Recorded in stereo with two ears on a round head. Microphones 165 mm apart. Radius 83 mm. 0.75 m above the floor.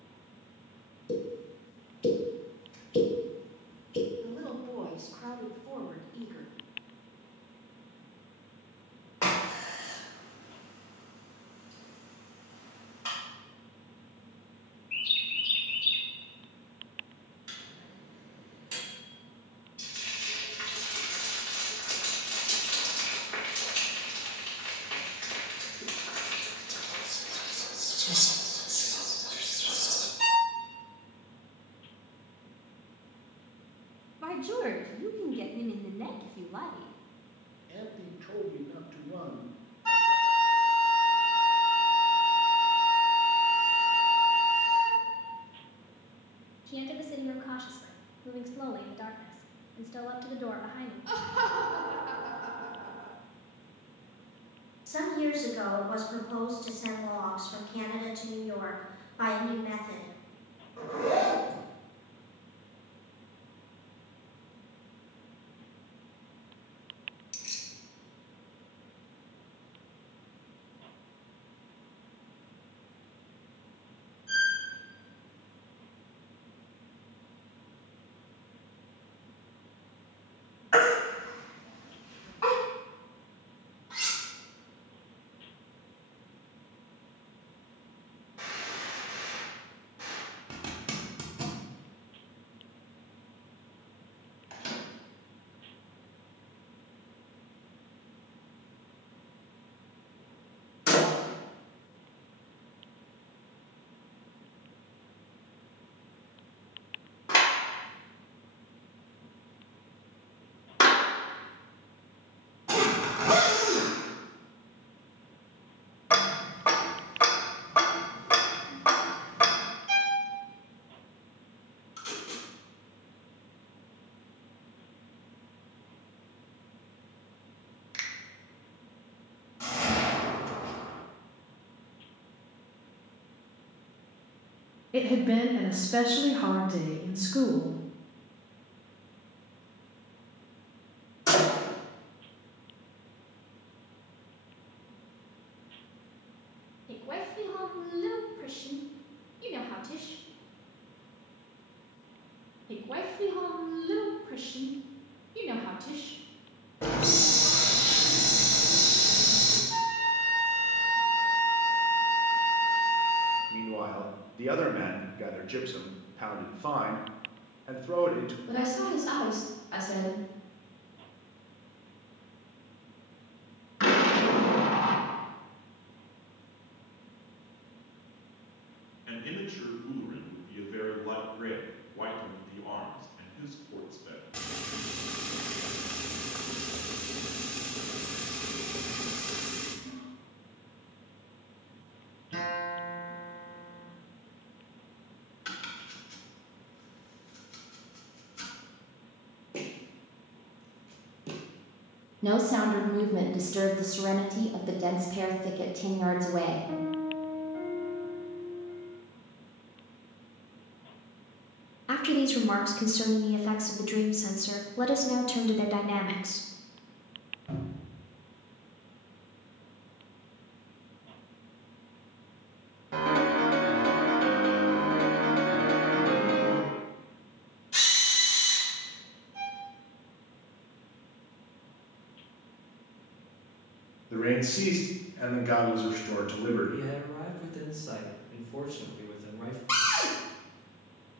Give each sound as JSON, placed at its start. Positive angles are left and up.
{"t": 1.1, "sound": "a pop", "side_deg": 30, "distance_m": 1.2}
{"t": 4.2, "sound": "a woman speaking", "side_deg": -15, "distance_m": 1.1}
{"t": 9.2, "sound": "a crack", "side_deg": 15, "distance_m": 1.8}
{"t": 14.9, "sound": "a bird", "side_deg": 50, "distance_m": 0.6}
{"t": 17.5, "sound": "a microwave", "side_deg": -20, "distance_m": 2.0}
{"t": 19.8, "sound": "frying", "side_deg": 10, "distance_m": 1.9}
{"t": 26.7, "sound": "whispering", "side_deg": 0, "distance_m": 1.1}
{"t": 30.2, "sound": "a violin", "side_deg": 0, "distance_m": 1.0}
{"t": 34.2, "sound": "a woman speaking", "side_deg": -10, "distance_m": 0.6}
{"t": 37.7, "sound": "a man speaking", "side_deg": -40, "distance_m": 0.8}
{"t": 39.9, "sound": "a flute", "side_deg": 20, "distance_m": 2.0}
{"t": 46.7, "sound": "a woman speaking", "side_deg": 20, "distance_m": 0.5}
{"t": 51.1, "sound": "laughter", "side_deg": -35, "distance_m": 0.6}
{"t": 54.9, "sound": "a woman speaking", "side_deg": 55, "distance_m": 1.5}
{"t": 60.8, "sound": "a zipper", "side_deg": 15, "distance_m": 1.7}
{"t": 67.3, "sound": "keys jangling", "side_deg": 30, "distance_m": 0.5}
{"t": 74.3, "sound": "a squeak", "side_deg": 30, "distance_m": 1.7}
{"t": 80.7, "sound": "a baby crying", "side_deg": 15, "distance_m": 1.7}
{"t": 83.9, "sound": "cutlery clinking", "side_deg": -5, "distance_m": 1.6}
{"t": 88.4, "sound": "a gunshot", "side_deg": -10, "distance_m": 2.0}
{"t": 90.5, "sound": "a zipper", "side_deg": -30, "distance_m": 0.8}
{"t": 94.5, "sound": "a microwave", "side_deg": -40, "distance_m": 1.3}
{"t": 100.9, "sound": "a door slam", "side_deg": 55, "distance_m": 0.9}
{"t": 107.3, "sound": "a clap", "side_deg": 25, "distance_m": 1.7}
{"t": 112.7, "sound": "a zipper", "side_deg": -15, "distance_m": 1.0}
{"t": 116.1, "sound": "ticking", "side_deg": 10, "distance_m": 0.7}
{"t": 119.9, "sound": "a violin", "side_deg": -40, "distance_m": 0.7}
{"t": 122.0, "sound": "tape being pulled", "side_deg": 40, "distance_m": 1.0}
{"t": 127.9, "sound": "a finger snap", "side_deg": -30, "distance_m": 0.7}
{"t": 129.6, "sound": "a whoosh", "side_deg": 15, "distance_m": 0.8}
{"t": 134.9, "sound": "a woman speaking", "side_deg": -10, "distance_m": 0.5}
{"t": 141.3, "sound": "a door slam", "side_deg": 20, "distance_m": 1.5}
{"t": 146.9, "sound": "a woman speaking", "side_deg": 20, "distance_m": 1.4}
{"t": 152.7, "sound": "a woman speaking", "side_deg": -25, "distance_m": 0.6}
{"t": 156.8, "sound": "a hiss", "side_deg": 15, "distance_m": 0.9}
{"t": 159.7, "sound": "a flute", "side_deg": 20, "distance_m": 0.5}
{"t": 163.5, "sound": "a man speaking", "side_deg": -25, "distance_m": 0.7}
{"t": 168.5, "sound": "a woman speaking", "side_deg": 35, "distance_m": 1.5}
{"t": 173.8, "sound": "an explosion", "side_deg": 75, "distance_m": 1.0}
{"t": 179.1, "sound": "a man speaking", "side_deg": 65, "distance_m": 1.3}
{"t": 184.3, "sound": "frying", "side_deg": 5, "distance_m": 0.7}
{"t": 189.8, "sound": "a toilet flushing", "side_deg": -30, "distance_m": 1.7}
{"t": 192.3, "sound": "a guitar", "side_deg": -30, "distance_m": 2.0}
{"t": 195.4, "sound": "chopping", "side_deg": 65, "distance_m": 1.1}
{"t": 199.5, "sound": "footsteps", "side_deg": -5, "distance_m": 1.5}
{"t": 202.2, "sound": "a woman speaking", "side_deg": -20, "distance_m": 0.5}
{"t": 206.7, "sound": "a piano", "side_deg": -15, "distance_m": 1.1}
{"t": 211.9, "sound": "a woman speaking", "side_deg": 35, "distance_m": 0.7}
{"t": 217.5, "sound": "a cupboard door", "side_deg": -10, "distance_m": 2.5}
{"t": 222.9, "sound": "a piano", "side_deg": -50, "distance_m": 0.7}
{"t": 227.7, "sound": "a drill", "side_deg": 40, "distance_m": 1.3}
{"t": 229.3, "sound": "a violin", "side_deg": -15, "distance_m": 1.7}
{"t": 234.1, "sound": "a man speaking", "side_deg": 40, "distance_m": 1.2}
{"t": 236.7, "sound": "a man speaking", "side_deg": 5, "distance_m": 1.7}
{"t": 239.7, "sound": "a cupboard door", "side_deg": 15, "distance_m": 0.8}